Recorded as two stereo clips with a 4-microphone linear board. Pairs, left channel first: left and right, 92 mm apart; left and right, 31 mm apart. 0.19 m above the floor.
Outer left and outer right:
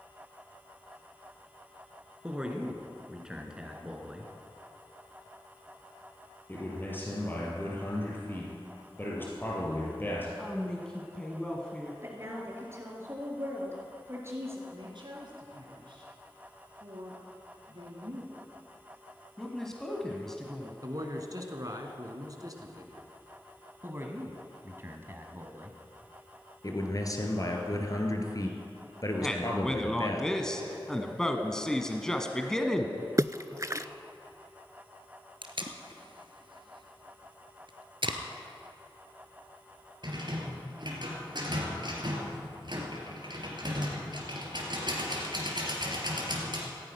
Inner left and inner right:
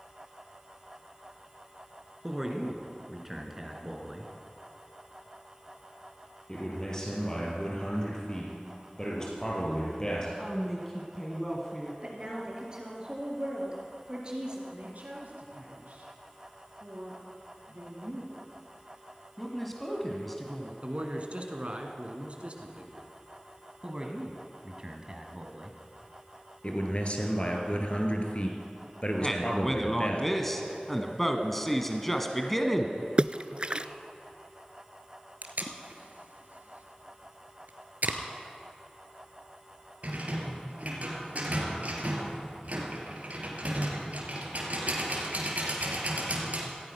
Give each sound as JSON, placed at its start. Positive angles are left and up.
{"t": 2.2, "sound": "a man speaking", "side_deg": -10, "distance_m": 2.5}
{"t": 6.5, "sound": "a man speaking", "side_deg": 20, "distance_m": 3.5}
{"t": 10.4, "sound": "a woman speaking", "side_deg": 10, "distance_m": 1.8}
{"t": 12.0, "sound": "a woman speaking", "side_deg": -30, "distance_m": 4.0}
{"t": 14.7, "sound": "a woman speaking", "side_deg": -55, "distance_m": 3.5}
{"t": 19.4, "sound": "a man speaking", "side_deg": 5, "distance_m": 1.6}
{"t": 20.8, "sound": "a man speaking", "side_deg": -40, "distance_m": 2.0}
{"t": 23.8, "sound": "a man speaking", "side_deg": -25, "distance_m": 1.5}
{"t": 26.6, "sound": "a man speaking", "side_deg": 40, "distance_m": 2.5}
{"t": 29.2, "sound": "a man speaking", "side_deg": 5, "distance_m": 1.3}
{"t": 33.2, "sound": "a splash", "side_deg": -35, "distance_m": 0.5}
{"t": 35.4, "sound": "tape being pulled", "side_deg": -65, "distance_m": 1.4}
{"t": 40.0, "sound": "a rattle", "side_deg": -55, "distance_m": 3.0}